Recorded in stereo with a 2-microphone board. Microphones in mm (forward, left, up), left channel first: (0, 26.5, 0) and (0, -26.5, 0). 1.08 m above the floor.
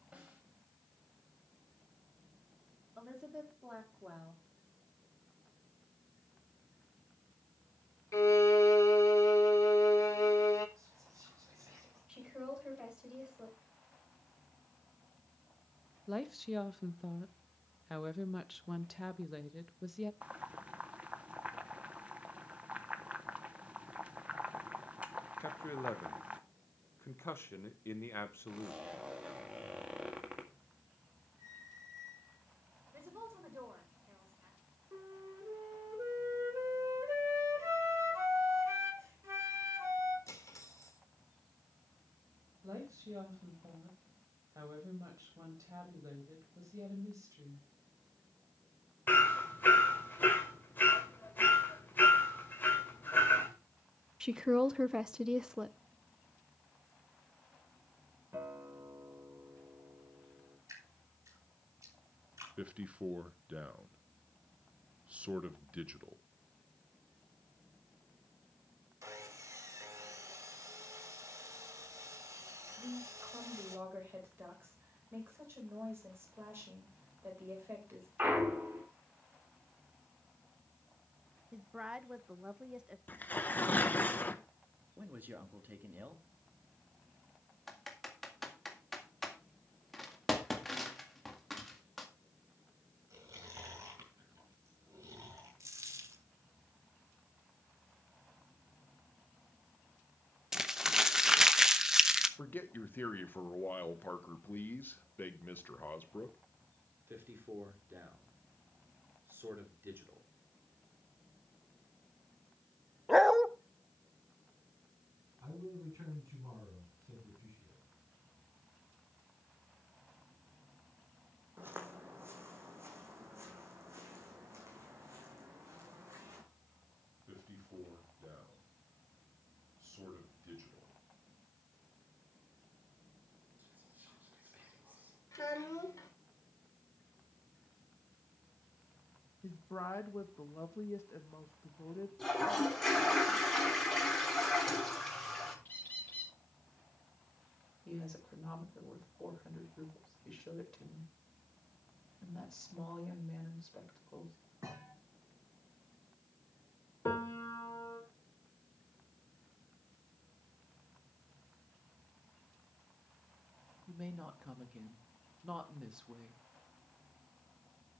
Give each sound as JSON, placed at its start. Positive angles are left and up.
{"t": 0.1, "sound": "a snare drum", "side_deg": -25, "distance_m": 6.5}
{"t": 3.0, "sound": "a woman speaking", "side_deg": -15, "distance_m": 3.0}
{"t": 8.1, "sound": "a violin", "side_deg": 65, "distance_m": 1.3}
{"t": 10.8, "sound": "whispering", "side_deg": -80, "distance_m": 6.0}
{"t": 12.1, "sound": "a woman speaking", "side_deg": -15, "distance_m": 5.0}
{"t": 16.1, "sound": "a woman speaking", "side_deg": -5, "distance_m": 0.8}
{"t": 20.2, "sound": "boiling", "side_deg": -25, "distance_m": 0.9}
{"t": 25.4, "sound": "a man speaking", "side_deg": 45, "distance_m": 1.1}
{"t": 28.5, "sound": "a zipper", "side_deg": -20, "distance_m": 1.8}
{"t": 31.4, "sound": "a squeak", "side_deg": -85, "distance_m": 6.0}
{"t": 32.9, "sound": "a woman speaking", "side_deg": -50, "distance_m": 4.5}
{"t": 34.9, "sound": "a flute", "side_deg": -65, "distance_m": 4.0}
{"t": 40.3, "sound": "cutlery clinking", "side_deg": 80, "distance_m": 2.0}
{"t": 42.6, "sound": "a woman speaking", "side_deg": -85, "distance_m": 5.5}
{"t": 49.1, "sound": "hammering", "side_deg": 35, "distance_m": 2.5}
{"t": 54.2, "sound": "a woman speaking", "side_deg": -15, "distance_m": 0.5}
{"t": 58.3, "sound": "a guitar", "side_deg": -55, "distance_m": 1.4}
{"t": 60.7, "sound": "dripping", "side_deg": -80, "distance_m": 3.0}
{"t": 62.6, "sound": "a man speaking", "side_deg": -25, "distance_m": 0.7}
{"t": 69.0, "sound": "sawing", "side_deg": -70, "distance_m": 1.4}
{"t": 72.8, "sound": "a woman speaking", "side_deg": -45, "distance_m": 4.5}
{"t": 78.2, "sound": "a clunk", "side_deg": -35, "distance_m": 3.0}
{"t": 81.5, "sound": "a woman speaking", "side_deg": -15, "distance_m": 0.9}
{"t": 83.1, "sound": "tearing paper", "side_deg": 30, "distance_m": 1.0}
{"t": 85.0, "sound": "a man speaking", "side_deg": -35, "distance_m": 1.5}
{"t": 87.7, "sound": "typing on a keyboard", "side_deg": 0, "distance_m": 1.9}
{"t": 93.1, "sound": "chewing", "side_deg": -75, "distance_m": 5.5}
{"t": 95.6, "sound": "a dropped coin", "side_deg": -65, "distance_m": 1.3}
{"t": 100.5, "sound": "crumpling", "side_deg": -10, "distance_m": 0.8}
{"t": 102.4, "sound": "a man speaking", "side_deg": 35, "distance_m": 1.2}
{"t": 107.1, "sound": "a man speaking", "side_deg": -45, "distance_m": 2.5}
{"t": 113.1, "sound": "a dog barking", "side_deg": -5, "distance_m": 0.5}
{"t": 115.4, "sound": "a man speaking", "side_deg": -85, "distance_m": 8.0}
{"t": 121.6, "sound": "footsteps", "side_deg": -40, "distance_m": 2.0}
{"t": 127.3, "sound": "a man speaking", "side_deg": -60, "distance_m": 5.5}
{"t": 133.6, "sound": "whispering", "side_deg": -35, "distance_m": 4.0}
{"t": 135.3, "sound": "a child speaking", "side_deg": 85, "distance_m": 3.0}
{"t": 139.4, "sound": "a woman speaking", "side_deg": 55, "distance_m": 1.2}
{"t": 142.2, "sound": "a toilet flushing", "side_deg": 5, "distance_m": 6.0}
{"t": 145.7, "sound": "a bird", "side_deg": 35, "distance_m": 4.5}
{"t": 147.8, "sound": "a woman speaking", "side_deg": 10, "distance_m": 5.0}
{"t": 154.6, "sound": "a thud", "side_deg": -80, "distance_m": 7.0}
{"t": 157.1, "sound": "a piano", "side_deg": 55, "distance_m": 2.5}
{"t": 163.9, "sound": "a woman speaking", "side_deg": -15, "distance_m": 1.7}